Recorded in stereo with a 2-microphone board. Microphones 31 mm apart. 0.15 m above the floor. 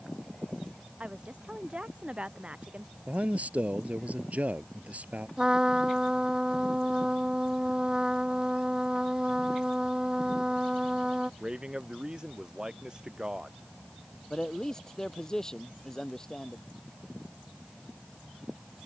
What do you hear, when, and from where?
1.0 s a woman speaking: 40° right (ahead or behind)
3.1 s a man speaking: 45° right (ahead or behind)
5.4 s a trumpet: 20° right (ahead or behind)
11.4 s a man speaking: 30° right (ahead or behind)
14.3 s a man speaking: 15° left (ahead or behind)